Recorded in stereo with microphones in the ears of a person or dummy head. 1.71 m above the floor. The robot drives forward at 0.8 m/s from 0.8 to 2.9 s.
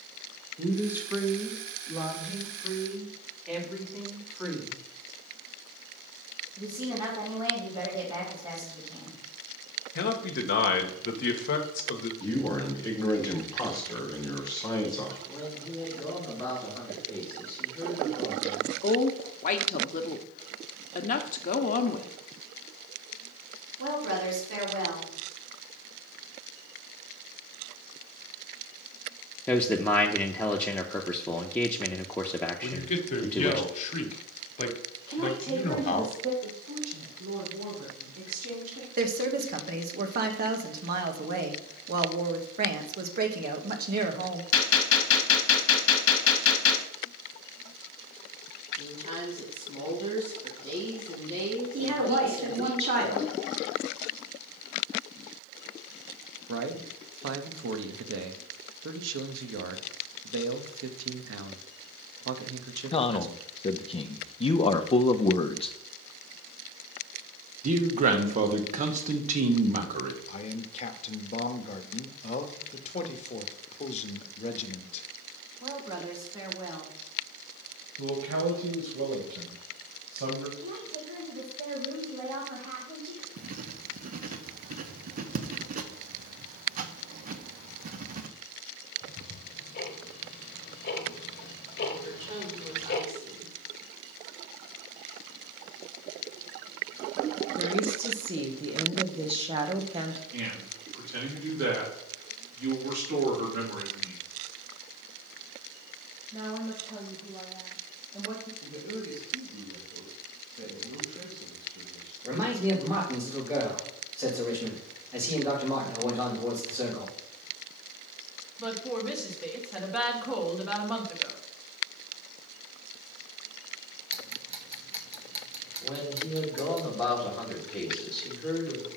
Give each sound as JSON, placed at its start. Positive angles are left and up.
{"t": 0.6, "sound": "a woman speaking", "side_deg": -15, "distance_m": 1.2}
{"t": 6.6, "sound": "a woman speaking", "side_deg": -25, "distance_m": 3.0}
{"t": 9.9, "sound": "a man speaking", "side_deg": 55, "distance_m": 1.1}
{"t": 12.2, "sound": "a man speaking", "side_deg": 15, "distance_m": 1.9}
{"t": 15.3, "sound": "a man speaking", "side_deg": 10, "distance_m": 3.5}
{"t": 18.8, "sound": "a woman speaking", "side_deg": 50, "distance_m": 0.8}
{"t": 23.8, "sound": "a woman speaking", "side_deg": -80, "distance_m": 4.0}
{"t": 29.5, "sound": "a man speaking", "side_deg": 15, "distance_m": 0.5}
{"t": 32.6, "sound": "a man speaking", "side_deg": 45, "distance_m": 1.0}
{"t": 35.1, "sound": "a woman speaking", "side_deg": -25, "distance_m": 2.0}
{"t": 36.4, "sound": "a woman speaking", "side_deg": -90, "distance_m": 2.0}
{"t": 39.0, "sound": "a woman speaking", "side_deg": -55, "distance_m": 1.1}
{"t": 44.5, "sound": "a gunshot", "side_deg": 90, "distance_m": 1.1}
{"t": 48.7, "sound": "a woman speaking", "side_deg": -40, "distance_m": 4.0}
{"t": 51.7, "sound": "a woman speaking", "side_deg": -60, "distance_m": 3.5}
{"t": 56.5, "sound": "a man speaking", "side_deg": -80, "distance_m": 0.8}
{"t": 62.9, "sound": "a man speaking", "side_deg": 25, "distance_m": 0.5}
{"t": 67.6, "sound": "a man speaking", "side_deg": -45, "distance_m": 1.0}
{"t": 70.3, "sound": "a man speaking", "side_deg": 40, "distance_m": 0.7}
{"t": 75.6, "sound": "a woman speaking", "side_deg": -25, "distance_m": 2.0}
{"t": 78.0, "sound": "a man speaking", "side_deg": -70, "distance_m": 1.9}
{"t": 80.6, "sound": "a woman speaking", "side_deg": -50, "distance_m": 1.8}
{"t": 83.4, "sound": "writing", "side_deg": -50, "distance_m": 0.6}
{"t": 89.0, "sound": "ticking", "side_deg": 60, "distance_m": 1.1}
{"t": 92.0, "sound": "a woman speaking", "side_deg": -40, "distance_m": 4.5}
{"t": 97.6, "sound": "a woman speaking", "side_deg": -35, "distance_m": 1.1}
{"t": 100.3, "sound": "a man speaking", "side_deg": -65, "distance_m": 3.0}
{"t": 106.3, "sound": "a woman speaking", "side_deg": -30, "distance_m": 2.5}
{"t": 108.6, "sound": "a man speaking", "side_deg": -45, "distance_m": 2.5}
{"t": 112.2, "sound": "a man speaking", "side_deg": -20, "distance_m": 3.5}
{"t": 118.6, "sound": "a woman speaking", "side_deg": -5, "distance_m": 2.0}
{"t": 124.1, "sound": "ticking", "side_deg": -40, "distance_m": 0.8}
{"t": 125.8, "sound": "a man speaking", "side_deg": 0, "distance_m": 2.5}